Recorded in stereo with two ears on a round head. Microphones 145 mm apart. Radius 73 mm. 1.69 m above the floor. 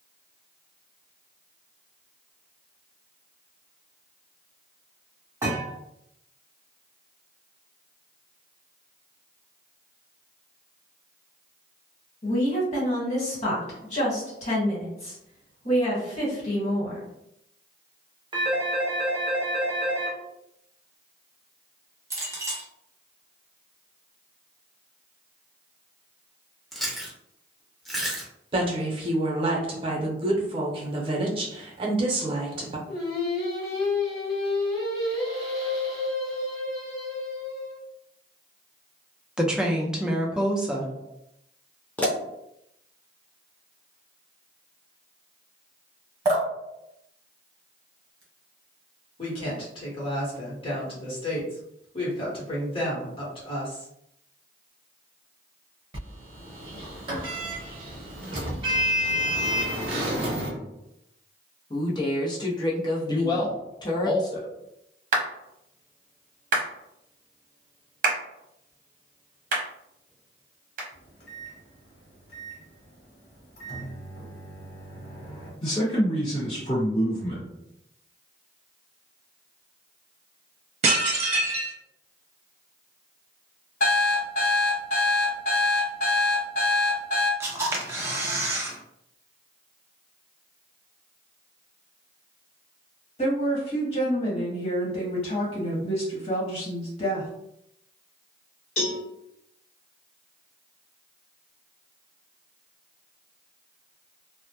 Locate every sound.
5.4 s a thud: 20° right (ahead or behind), 1.4 m
12.2 s a woman speaking: 45° left (ahead or behind), 1.3 m
18.3 s a phone ringing: 30° right (ahead or behind), 0.7 m
22.1 s a clink: 20° right (ahead or behind), 0.9 m
26.7 s chewing: centre (ahead or behind), 0.6 m
28.5 s a woman speaking: 30° right (ahead or behind), 0.7 m
32.9 s singing: 40° left (ahead or behind), 1.4 m
39.4 s a woman speaking: 5° right (ahead or behind), 0.6 m
42.0 s a pop: 10° left (ahead or behind), 0.6 m
46.2 s dripping: 25° right (ahead or behind), 1.2 m
49.2 s a woman speaking: 35° left (ahead or behind), 1.1 m
55.9 s a sliding door: 30° right (ahead or behind), 0.7 m
61.7 s a woman speaking: 25° left (ahead or behind), 0.6 m
63.1 s a man speaking: 25° left (ahead or behind), 0.6 m
65.1 s a clap: 55° right (ahead or behind), 0.8 m
70.9 s a microwave: 40° left (ahead or behind), 0.9 m
75.6 s a man speaking: 45° left (ahead or behind), 1.3 m
80.8 s dishes clattering: 40° right (ahead or behind), 0.9 m
83.8 s an alarm clock: 50° left (ahead or behind), 1.3 m
87.4 s a camera shutter: 15° right (ahead or behind), 0.5 m
93.2 s a woman speaking: 40° left (ahead or behind), 1.4 m
98.8 s a cowbell: 40° left (ahead or behind), 1.3 m